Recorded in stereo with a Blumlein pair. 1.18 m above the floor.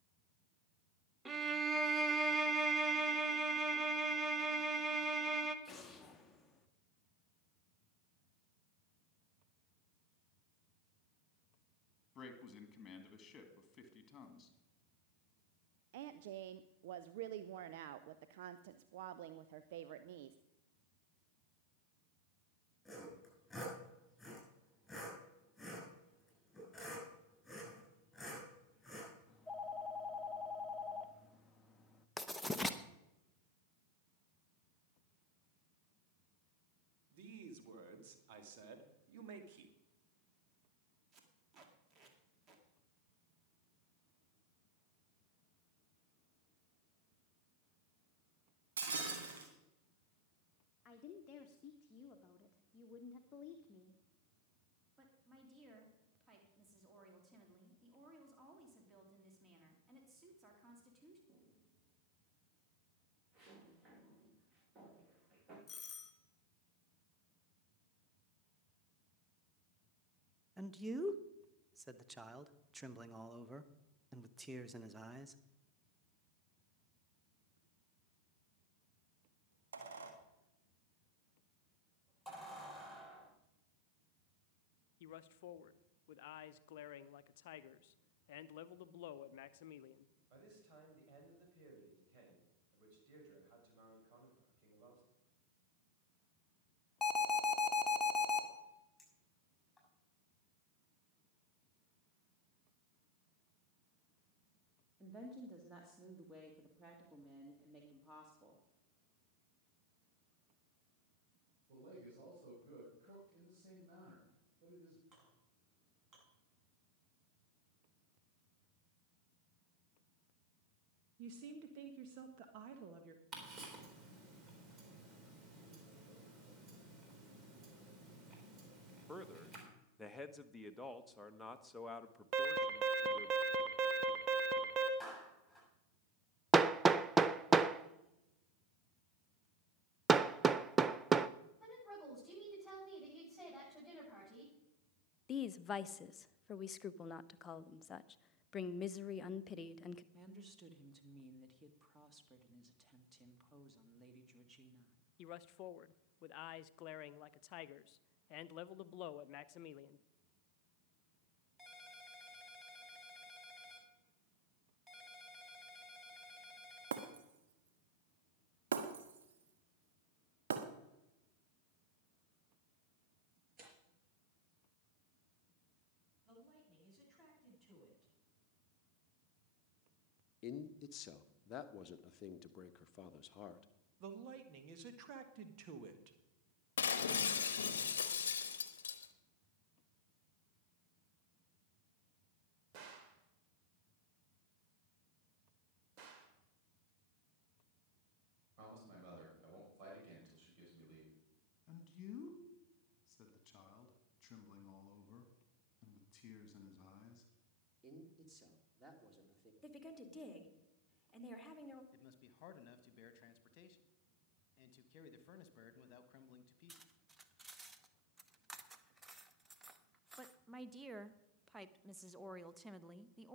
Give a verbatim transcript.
Drake was in command of a ship of fifty tons. Aunt Jane was really worn out with the constant squabbling with her favorite niece. These words, I said, you may keep. I didn't dare speak to you about it. You wouldn't have believed me. But, my dear, piped Missus Oriole timidly, the Orioles always have built in this manner, and it suits our constitution. And you? Said the child, trembling all over, and with tears in his eyes. He rushed forward, with eyes glaring like a tiger's, and leveled a blow at Maximilian. By this time, the end of the period came, at which Deirdre had to marry Connachar, King of Ulster. Invention does not smooth the way for the practical men and make them possible. The leg is also good, cooked in the same manner. But it is You seem to think yourself the idol of your Further, the heads of the adults are not so out of proportion to the These vices, for we scruple not to call them such, bring misery unpitied and... Con- I understood him to mean that he had prospered in his attempt to impose on Lady Georgina. He rushed forward, with eyes glaring like a tiger's, and leveled a blow at Maximilian. In itself, that wasn't a thing to break her father's heart. The lightning is attracted to it. Promise my mother I won't fight again till she gives me leave. And you? Said the child, trembling all over, and with tears in his eyes. In itself, that wasn't a thing. They've begun to dig, and they are having their... It must be hard enough to bear transportation, and to carry the furnace burden without crumbling to pieces. But, my dear, piped Missus Oriole timidly, the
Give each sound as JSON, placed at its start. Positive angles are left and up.
{"t": 1.2, "sound": "a violin", "azimuth_deg": -10, "distance_m": 1.0}
{"t": 5.7, "sound": "an explosion", "azimuth_deg": 15, "distance_m": 1.4}
{"t": 12.2, "sound": "a man speaking", "azimuth_deg": 25, "distance_m": 2.5}
{"t": 15.9, "sound": "a woman speaking", "azimuth_deg": -55, "distance_m": 0.5}
{"t": 22.9, "sound": "sawing", "azimuth_deg": 10, "distance_m": 7.0}
{"t": 29.3, "sound": "a phone ringing", "azimuth_deg": 15, "distance_m": 1.0}
{"t": 32.2, "sound": "writing", "azimuth_deg": 0, "distance_m": 0.9}
{"t": 37.1, "sound": "a man speaking", "azimuth_deg": -50, "distance_m": 2.0}
{"t": 41.1, "sound": "tape being pulled", "azimuth_deg": -25, "distance_m": 2.0}
{"t": 47.1, "sound": "a squeak", "azimuth_deg": -50, "distance_m": 1.1}
{"t": 48.8, "sound": "breaking glass", "azimuth_deg": -65, "distance_m": 3.5}
{"t": 50.9, "sound": "a woman speaking", "azimuth_deg": 25, "distance_m": 1.2}
{"t": 55.0, "sound": "a woman speaking", "azimuth_deg": -15, "distance_m": 3.0}
{"t": 61.3, "sound": "footsteps", "azimuth_deg": -25, "distance_m": 7.0}
{"t": 65.7, "sound": "a doorbell", "azimuth_deg": 20, "distance_m": 3.0}
{"t": 70.6, "sound": "a man speaking", "azimuth_deg": -10, "distance_m": 1.0}
{"t": 77.3, "sound": "a squeak", "azimuth_deg": -70, "distance_m": 1.6}
{"t": 80.2, "sound": "a squeak", "azimuth_deg": -5, "distance_m": 9.5}
{"t": 85.0, "sound": "a man speaking", "azimuth_deg": 50, "distance_m": 0.7}
{"t": 90.3, "sound": "a man speaking", "azimuth_deg": -40, "distance_m": 6.5}
{"t": 97.0, "sound": "an alarm", "azimuth_deg": 10, "distance_m": 1.8}
{"t": 99.0, "sound": "a clink", "azimuth_deg": 5, "distance_m": 6.5}
{"t": 105.0, "sound": "a woman speaking", "azimuth_deg": -10, "distance_m": 2.0}
{"t": 111.7, "sound": "a man speaking", "azimuth_deg": -45, "distance_m": 5.5}
{"t": 115.1, "sound": "a clink", "azimuth_deg": -25, "distance_m": 7.5}
{"t": 121.2, "sound": "a woman speaking", "azimuth_deg": -40, "distance_m": 1.5}
{"t": 123.3, "sound": "ticking", "azimuth_deg": -25, "distance_m": 4.0}
{"t": 129.1, "sound": "a man speaking", "azimuth_deg": 5, "distance_m": 1.1}
{"t": 132.3, "sound": "an alarm", "azimuth_deg": -35, "distance_m": 1.5}
{"t": 135.0, "sound": "a clap", "azimuth_deg": 0, "distance_m": 8.0}
{"t": 136.5, "sound": "hammering", "azimuth_deg": -15, "distance_m": 0.5}
{"t": 141.6, "sound": "a woman speaking", "azimuth_deg": 0, "distance_m": 8.0}
{"t": 145.3, "sound": "a woman speaking", "azimuth_deg": 25, "distance_m": 0.7}
{"t": 150.1, "sound": "a woman speaking", "azimuth_deg": -15, "distance_m": 1.8}
{"t": 155.2, "sound": "a man speaking", "azimuth_deg": 40, "distance_m": 0.6}
{"t": 161.6, "sound": "a ringtone", "azimuth_deg": -10, "distance_m": 3.5}
{"t": 166.9, "sound": "breaking glass", "azimuth_deg": -65, "distance_m": 1.2}
{"t": 173.6, "sound": "tearing paper", "azimuth_deg": -25, "distance_m": 4.5}
{"t": 176.2, "sound": "a man speaking", "azimuth_deg": -15, "distance_m": 9.0}
{"t": 180.4, "sound": "a man speaking", "azimuth_deg": 35, "distance_m": 1.0}
{"t": 184.0, "sound": "a man speaking", "azimuth_deg": -40, "distance_m": 1.8}
{"t": 186.8, "sound": "breaking glass", "azimuth_deg": 65, "distance_m": 1.0}
{"t": 192.7, "sound": "a gunshot", "azimuth_deg": -40, "distance_m": 2.0}
{"t": 198.6, "sound": "a man speaking", "azimuth_deg": -45, "distance_m": 5.0}
{"t": 201.7, "sound": "a man speaking", "azimuth_deg": 35, "distance_m": 1.7}
{"t": 207.8, "sound": "a man speaking", "azimuth_deg": -15, "distance_m": 3.0}
{"t": 209.6, "sound": "a woman speaking", "azimuth_deg": 10, "distance_m": 2.5}
{"t": 211.9, "sound": "a man speaking", "azimuth_deg": 45, "distance_m": 1.4}
{"t": 216.7, "sound": "cutlery clinking", "azimuth_deg": -10, "distance_m": 1.0}
{"t": 220.2, "sound": "a woman speaking", "azimuth_deg": -5, "distance_m": 0.9}